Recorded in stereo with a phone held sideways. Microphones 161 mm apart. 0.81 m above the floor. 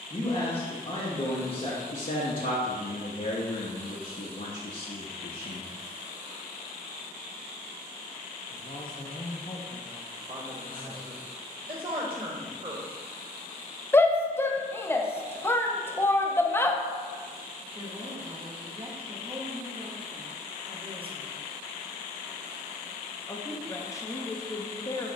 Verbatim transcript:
You asked if I am going to sat, he sat and talked to me in the very room in which he had once received the sheep. It's our turn to hurt. Mister Enos, turn toward the mouth. A good direction, which would be there.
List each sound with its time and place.
0.1 s a man speaking: 35° left (ahead or behind), 1.2 m
1.9 s a man speaking: 60° left (ahead or behind), 0.8 m
8.5 s a man speaking: 35° left (ahead or behind), 0.6 m
10.3 s a woman speaking: 65° right (ahead or behind), 2.5 m
13.9 s a shout: 15° left (ahead or behind), 0.5 m
17.8 s a woman speaking: 35° right (ahead or behind), 1.1 m
23.3 s a woman speaking: 20° left (ahead or behind), 0.8 m